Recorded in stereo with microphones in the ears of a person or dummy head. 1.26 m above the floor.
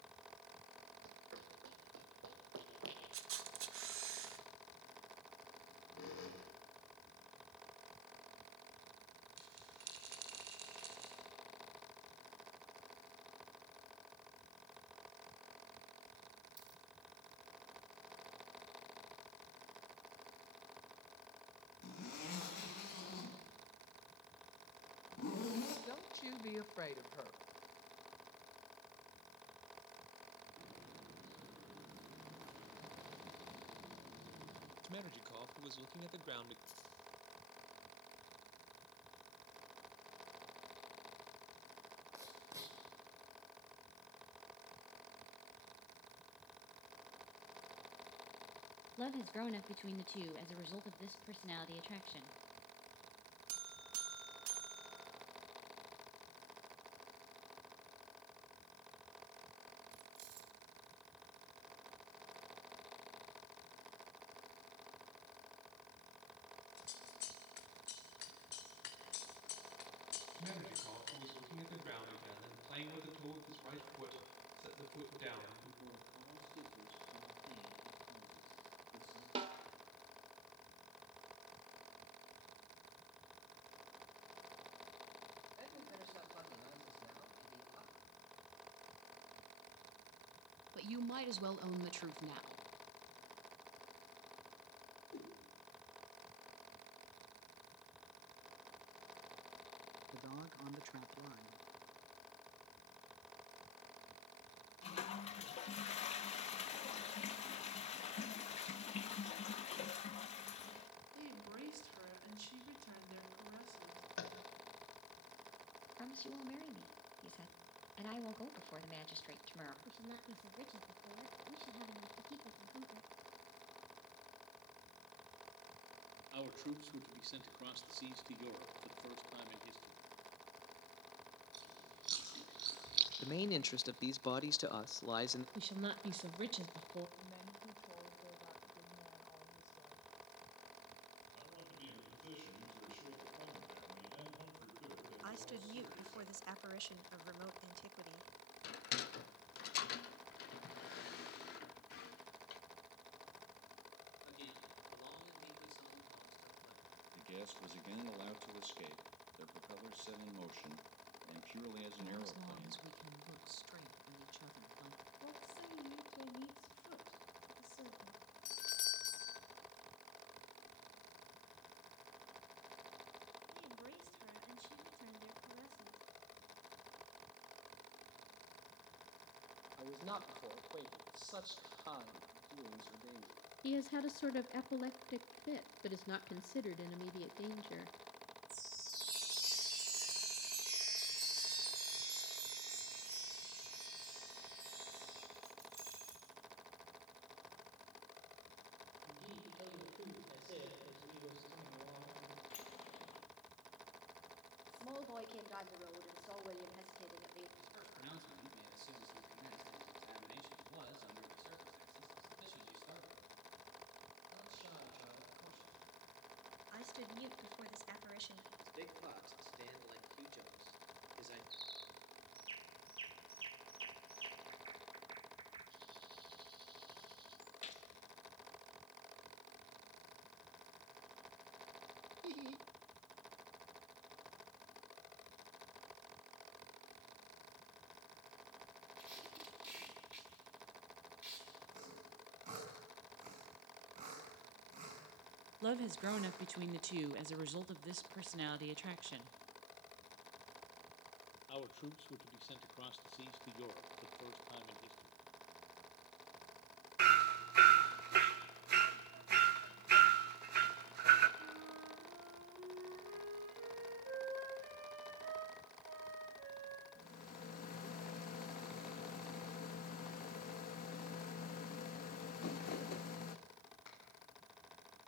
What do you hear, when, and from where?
1.1 s running footsteps: 60° right (ahead or behind), 2.5 m; by 3.0 s 70° right (ahead or behind), 4 m
3.1 s a camera shutter: 65° right (ahead or behind), 1.0 m
5.6 s a squeak: 60° left (ahead or behind), 6 m
9.4 s a bell: 65° right (ahead or behind), 2.5 m
16.6 s a dropped coin: 20° right (ahead or behind), 1.6 m
21.8 s a zipper: 45° left (ahead or behind), 5 m
25.9 s a woman speaking: 10° left (ahead or behind), 1.0 m
30.6 s footsteps: 15° right (ahead or behind), 6 m; by 34.7 s 30° right (ahead or behind), 6.5 m
34.8 s a man speaking: 20° right (ahead or behind), 0.9 m
36.7 s scissors: 40° left (ahead or behind), 9.5 m
42.1 s writing: 25° right (ahead or behind), 3 m
49.0 s a woman speaking: 15° left (ahead or behind), 1.1 m
53.5 s a buzzer: 85° right, 2.0 m
59.9 s keys jangling: 80° right, 1.7 m
66.8 s scissors: 50° left (ahead or behind), 2.5 m
70.3 s a man speaking: 25° right (ahead or behind), 6.5 m
75.8 s a man speaking: 45° right (ahead or behind), 2.5 m
79.3 s a snare drum: 25° right (ahead or behind), 2.0 m
85.6 s a man speaking: 20° right (ahead or behind), 7 m
90.8 s a woman speaking: 80° right, 0.8 m
95.1 s a whoosh: 45° left (ahead or behind), 4.5 m
100.1 s a man speaking: 65° right (ahead or behind), 0.6 m
104.8 s a toilet flushing: 30° left (ahead or behind), 0.5 m
111.2 s a woman speaking: 80° right, 3.5 m
114.2 s tapping: 65° left (ahead or behind), 2.5 m
116.0 s a woman speaking: 15° left (ahead or behind), 1.8 m
119.8 s a woman speaking: 30° right (ahead or behind), 1.4 m
126.3 s a man speaking: 50° right (ahead or behind), 1.9 m
131.5 s chewing: 20° right (ahead or behind), 9 m
133.2 s a man speaking: 20° left (ahead or behind), 0.6 m
135.6 s a woman speaking: 25° right (ahead or behind), 1.0 m
137.2 s a woman speaking: 10° left (ahead or behind), 2.0 m
141.3 s a man speaking: 45° right (ahead or behind), 7.5 m
145.2 s a woman speaking: 85° right, 0.7 m
148.6 s a sliding door: 50° left (ahead or behind), 0.7 m
154.2 s a man speaking: 80° left, 4.5 m
157.1 s a man speaking: 40° right (ahead or behind), 1.2 m
162.0 s a woman speaking: 85° right, 1.2 m
165.2 s a woman speaking: 55° left (ahead or behind), 3 m
168.4 s a doorbell: 35° left (ahead or behind), 0.6 m
173.5 s a woman speaking: 65° right (ahead or behind), 2 m
179.8 s a man speaking: 25° right (ahead or behind), 1.9 m
183.6 s a woman speaking: 40° left (ahead or behind), 0.6 m
188.5 s a chime: 55° right (ahead or behind), 5.5 m
195.3 s keys jangling: 15° right (ahead or behind), 6.5 m
199.0 s a man speaking: 40° right (ahead or behind), 5.5 m
202.5 s a sliding door: 30° left (ahead or behind), 1.2 m
204.7 s a woman speaking: 5° right (ahead or behind), 3 m
207.6 s a man speaking: 40° right (ahead or behind), 10 m
214.3 s a man speaking: 60° right (ahead or behind), 5 m
216.7 s a woman speaking: 55° right (ahead or behind), 2.5 m
218.6 s a man speaking: 45° right (ahead or behind), 3.5 m
221.5 s a bird: 30° right (ahead or behind), 0.8 m
227.6 s a gunshot: 30° left (ahead or behind), 1.2 m
232.2 s laughter: 70° right (ahead or behind), 0.8 m
238.9 s tape being pulled: 5° right (ahead or behind), 5.5 m
241.7 s sawing: 45° right (ahead or behind), 6 m
245.6 s a woman speaking: 60° right (ahead or behind), 0.7 m
251.5 s a man speaking: 30° left (ahead or behind), 1.2 m
257.0 s hammering: 60° right (ahead or behind), 1.1 m
261.4 s a flute: 70° right (ahead or behind), 9 m
266.9 s a rattle: 40° left (ahead or behind), 1.3 m
272.4 s crumpling: 55° left (ahead or behind), 1.9 m
273.9 s a clap: 65° left (ahead or behind), 6.5 m